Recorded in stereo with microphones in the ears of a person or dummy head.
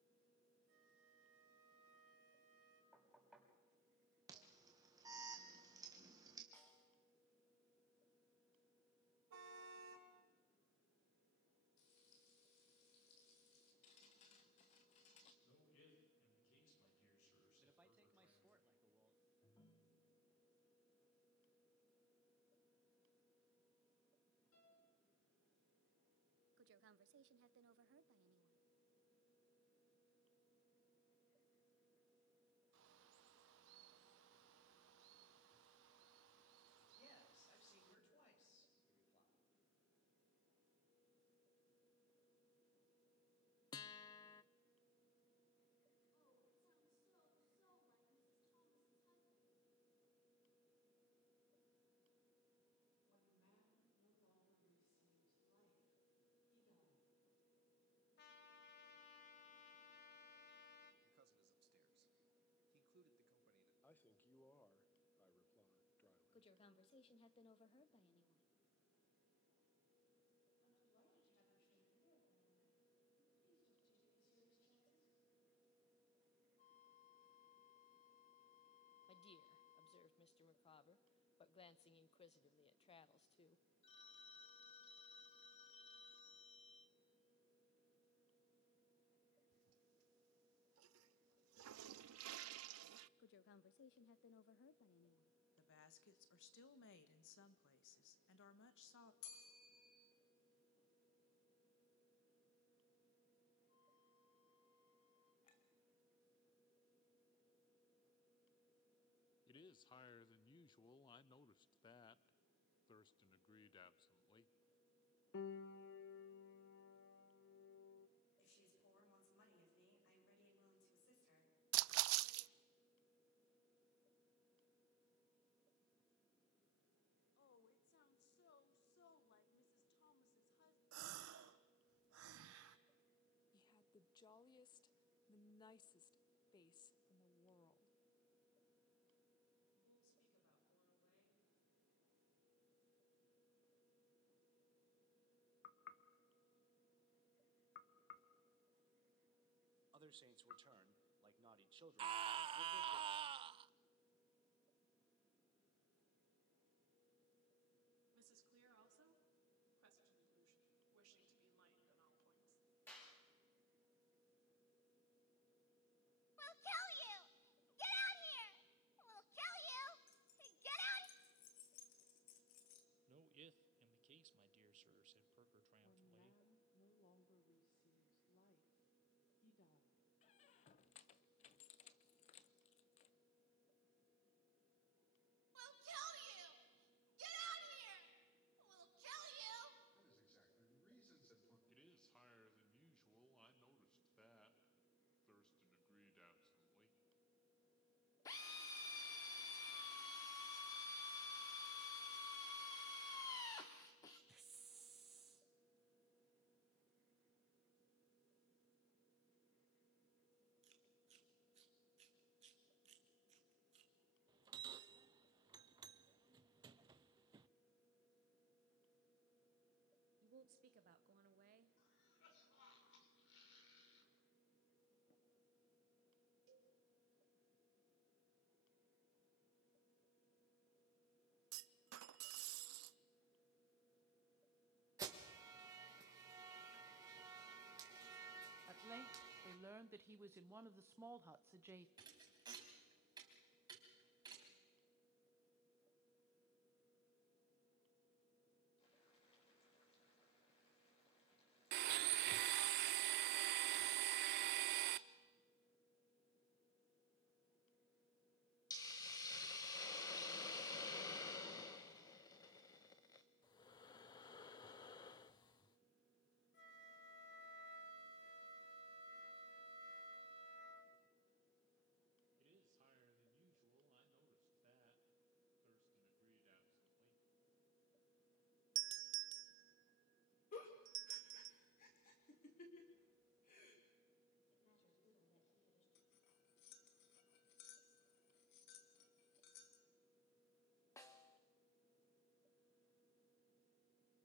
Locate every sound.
0.7 s a flute: 75° right (ahead or behind), 5.5 m
2.9 s knocking: 5° left (ahead or behind), 8 m
4.3 s an alarm: 20° right (ahead or behind), 2.5 m
6.5 s a snare drum: 15° left (ahead or behind), 6.5 m
9.3 s a car horn: 75° right (ahead or behind), 4 m
11.8 s frying: 85° left, 7 m
13.8 s dripping: 30° left (ahead or behind), 1.1 m
15.4 s a man speaking: 70° left (ahead or behind), 10 m
17.6 s a man speaking: 10° right (ahead or behind), 1.4 m
19.4 s a ringtone: 25° left (ahead or behind), 1.5 m
24.5 s a piano: 80° left, 7 m
26.6 s a woman speaking: 65° right (ahead or behind), 1.0 m
32.7 s a bird: 75° right (ahead or behind), 1.4 m
37.0 s a man speaking: 35° left (ahead or behind), 9 m
43.7 s a guitar: 25° left (ahead or behind), 0.7 m
46.1 s a woman speaking: 20° left (ahead or behind), 8 m
53.1 s a woman speaking: 75° left (ahead or behind), 7.5 m
58.2 s a trumpet: 50° left (ahead or behind), 2.5 m
61.0 s a man speaking: 55° right (ahead or behind), 1.6 m
63.8 s a man speaking: 10° left (ahead or behind), 1.5 m
66.3 s a woman speaking: 30° left (ahead or behind), 2.0 m
70.6 s a woman speaking: 55° left (ahead or behind), 7.5 m
76.6 s a flute: 40° left (ahead or behind), 0.9 m
79.1 s a woman speaking: 30° left (ahead or behind), 1.0 m
83.8 s a phone ringing: 30° left (ahead or behind), 0.7 m
89.5 s a toilet flushing: 80° right, 0.7 m
93.2 s a woman speaking: 60° left (ahead or behind), 0.6 m
95.6 s a woman speaking: 60° left (ahead or behind), 1.7 m
99.2 s a bell: 80° left, 7.5 m
103.7 s a flute: 70° left (ahead or behind), 6 m
105.4 s a clink: 35° left (ahead or behind), 2.5 m
109.5 s a man speaking: 25° left (ahead or behind), 0.6 m
115.3 s a piano: 60° left (ahead or behind), 1.4 m
118.4 s a woman speaking: 60° left (ahead or behind), 9 m
121.7 s a splash: 85° right, 0.6 m
127.4 s a woman speaking: 55° left (ahead or behind), 1.7 m
130.9 s a gasp: 75° right (ahead or behind), 1.3 m
133.5 s a woman speaking: 25° left (ahead or behind), 0.7 m
139.7 s a woman speaking: 90° left, 9 m
145.6 s knocking: 45° left (ahead or behind), 0.9 m
149.9 s a man speaking: 25° right (ahead or behind), 1.2 m
152.0 s a scream: 30° right (ahead or behind), 0.5 m
158.1 s a woman speaking: 75° right (ahead or behind), 4 m
162.9 s a clap: 15° left (ahead or behind), 10 m
166.4 s a shout: 15° left (ahead or behind), 0.8 m
170.1 s keys jangling: 45° left (ahead or behind), 1.3 m
173.1 s a man speaking: 35° right (ahead or behind), 1.1 m
175.8 s a woman speaking: 50° left (ahead or behind), 1.9 m
180.2 s a squeak: 40° left (ahead or behind), 0.7 m
185.6 s a shout: 75° right (ahead or behind), 3.5 m
189.9 s a man speaking: 5° left (ahead or behind), 5 m
191.7 s a man speaking: 5° left (ahead or behind), 2 m
198.2 s a drill: 15° left (ahead or behind), 1.3 m
204.3 s a hiss: centre (ahead or behind), 0.6 m
210.6 s chewing: 35° right (ahead or behind), 1.5 m
214.3 s a bell: 20° right (ahead or behind), 0.7 m
220.2 s a woman speaking: 50° right (ahead or behind), 1.0 m
221.8 s a cough: 70° left (ahead or behind), 6.5 m
225.1 s tapping: 45° left (ahead or behind), 3.5 m
226.5 s a cowbell: 60° right (ahead or behind), 4.5 m
231.5 s a clunk: 75° right (ahead or behind), 0.7 m
235.0 s an alarm: 20° right (ahead or behind), 3.5 m
238.7 s a woman speaking: 10° right (ahead or behind), 0.8 m
242.0 s a thud: 20° right (ahead or behind), 3.5 m
248.8 s boiling: 30° left (ahead or behind), 8.5 m
251.7 s a blender: 45° right (ahead or behind), 0.6 m
258.7 s a hiss: 20° left (ahead or behind), 0.9 m
263.4 s breathing: 25° left (ahead or behind), 0.7 m
266.5 s a flute: 55° left (ahead or behind), 5.5 m
272.4 s a man speaking: 35° right (ahead or behind), 2.0 m
278.8 s a doorbell: 60° right (ahead or behind), 1.3 m
280.5 s a giggle: 40° left (ahead or behind), 3 m
284.5 s a woman speaking: 40° left (ahead or behind), 6.5 m
285.9 s cutlery clinking: 50° left (ahead or behind), 1.4 m
291.0 s a snare drum: 15° left (ahead or behind), 1.7 m